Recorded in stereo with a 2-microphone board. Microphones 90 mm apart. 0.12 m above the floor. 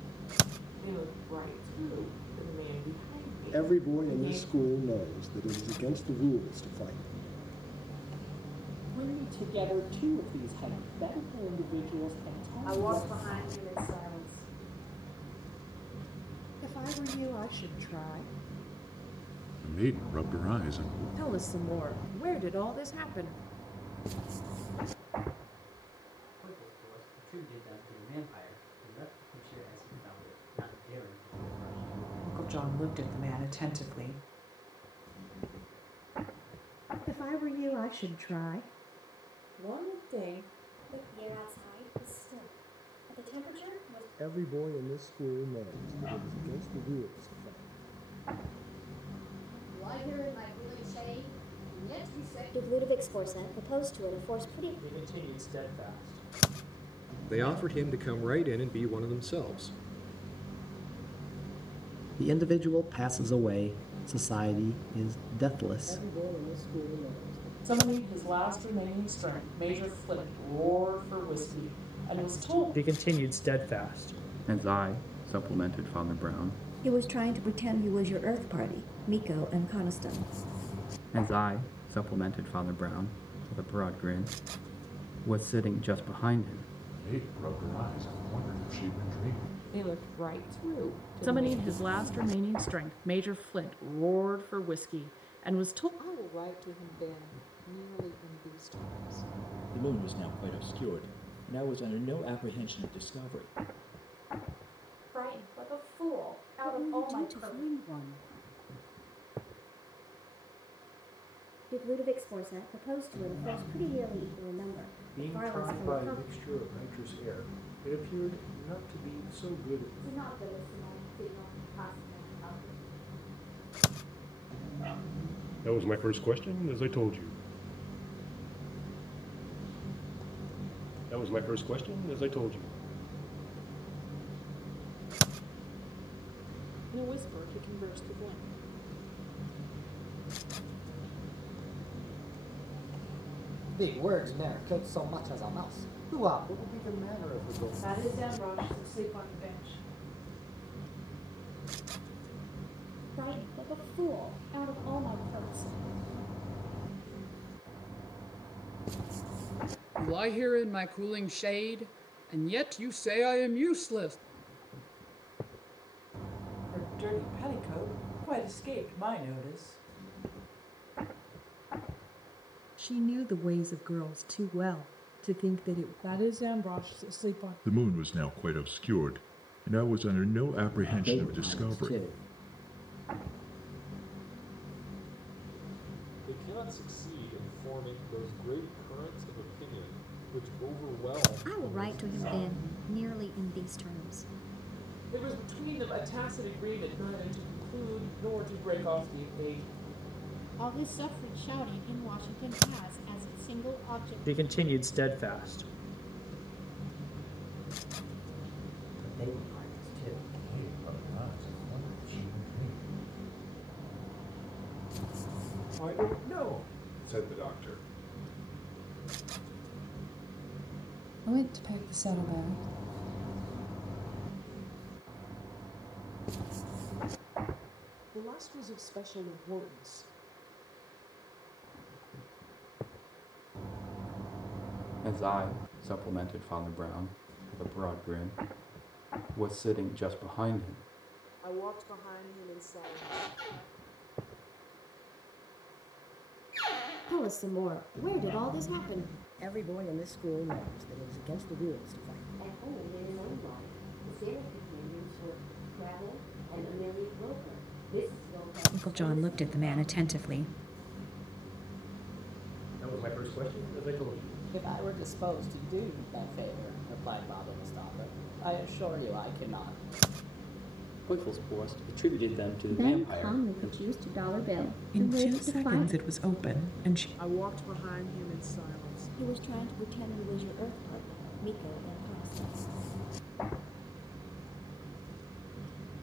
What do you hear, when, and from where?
0.8 s a woman speaking: 45° right (ahead or behind), 10 m
3.5 s a man speaking: 40° left (ahead or behind), 2 m
8.9 s a man speaking: 60° right (ahead or behind), 3 m
12.7 s a woman speaking: 15° left (ahead or behind), 9 m
16.6 s a woman speaking: 40° left (ahead or behind), 2.5 m
19.6 s a man speaking: centre (ahead or behind), 1.3 m
21.2 s a woman speaking: 30° left (ahead or behind), 1.7 m
26.4 s a man speaking: 20° right (ahead or behind), 9.5 m
32.2 s a woman speaking: 10° right (ahead or behind), 5.5 m
37.1 s a woman speaking: 30° left (ahead or behind), 1.8 m
39.6 s a woman speaking: 80° right, 7 m
41.1 s a woman speaking: 70° right (ahead or behind), 8.5 m
44.2 s a man speaking: 35° right (ahead or behind), 1.4 m
49.7 s a woman speaking: 35° left (ahead or behind), 6.5 m
52.5 s a woman speaking: 55° left (ahead or behind), 3 m
54.8 s a man speaking: 40° right (ahead or behind), 7.5 m
57.3 s a man speaking: 5° left (ahead or behind), 1.4 m
62.2 s a man speaking: 5° right (ahead or behind), 1.1 m
65.9 s a man speaking: 45° right (ahead or behind), 2.5 m
67.7 s a woman speaking: 70° right (ahead or behind), 6 m
72.8 s a man speaking: 25° left (ahead or behind), 1.7 m
74.5 s a man speaking: 15° right (ahead or behind), 1.4 m
76.8 s a woman speaking: 30° right (ahead or behind), 2.5 m
81.1 s a man speaking: 20° left (ahead or behind), 1.2 m
86.9 s a man speaking: 10° left (ahead or behind), 6 m
89.7 s a woman speaking: 50° left (ahead or behind), 3.5 m
91.2 s a woman speaking: 15° right (ahead or behind), 1.3 m
96.0 s a woman speaking: 70° left (ahead or behind), 4.5 m
99.7 s a man speaking: 60° left (ahead or behind), 3 m
105.1 s a woman speaking: 30° right (ahead or behind), 8.5 m
106.6 s a woman speaking: 45° left (ahead or behind), 2 m
111.7 s a woman speaking: 20° right (ahead or behind), 2.5 m
115.2 s a man speaking: 25° left (ahead or behind), 7 m
120.0 s a woman speaking: 20° left (ahead or behind), 7.5 m
125.6 s a man speaking: 15° left (ahead or behind), 1.8 m
131.1 s a man speaking: 10° left (ahead or behind), 3 m
136.9 s a woman speaking: 60° right (ahead or behind), 2.5 m
143.8 s a man speaking: 35° right (ahead or behind), 3.5 m
146.5 s a man speaking: 50° left (ahead or behind), 5 m
147.8 s a woman speaking: 10° left (ahead or behind), 10 m
153.2 s a woman speaking: 55° right (ahead or behind), 3 m
160.0 s a woman speaking: 5° right (ahead or behind), 1.6 m
166.7 s a woman speaking: centre (ahead or behind), 8.5 m
172.8 s a woman speaking: 15° right (ahead or behind), 1.3 m
176.0 s a woman speaking: 45° right (ahead or behind), 1.9 m
177.7 s a man speaking: 15° right (ahead or behind), 1.2 m
180.9 s a man speaking: 45° left (ahead or behind), 2.5 m
186.3 s a man speaking: 65° left (ahead or behind), 4 m
191.4 s a woman speaking: 5° right (ahead or behind), 1.2 m
195.1 s a woman speaking: 45° right (ahead or behind), 6.5 m
200.6 s a woman speaking: 60° left (ahead or behind), 3 m
204.3 s a man speaking: 35° left (ahead or behind), 1.6 m
209.0 s a man speaking: 5° right (ahead or behind), 8 m
210.4 s a man speaking: 70° right (ahead or behind), 9.5 m
215.8 s a man speaking: 15° left (ahead or behind), 6.5 m
221.3 s a woman speaking: 50° right (ahead or behind), 2.5 m
228.1 s a woman speaking: 40° right (ahead or behind), 5 m
235.0 s a man speaking: 5° left (ahead or behind), 4 m
241.4 s a woman speaking: 75° left (ahead or behind), 5 m
242.8 s a squeak: 40° left (ahead or behind), 2 m
247.1 s a woman speaking: 40° left (ahead or behind), 2.5 m
249.4 s a man speaking: centre (ahead or behind), 1.5 m
252.4 s a woman speaking: 45° right (ahead or behind), 9.5 m
258.7 s a woman speaking: centre (ahead or behind), 1.5 m
262.8 s a man speaking: 15° left (ahead or behind), 7 m
264.5 s a man speaking: 35° right (ahead or behind), 3.5 m
271.1 s a man speaking: 55° left (ahead or behind), 3 m
272.7 s a woman speaking: 45° right (ahead or behind), 1.4 m
274.9 s a woman speaking: 5° left (ahead or behind), 1.6 m
277.2 s a woman speaking: 5° left (ahead or behind), 1.8 m
279.2 s a woman speaking: 60° left (ahead or behind), 3.5 m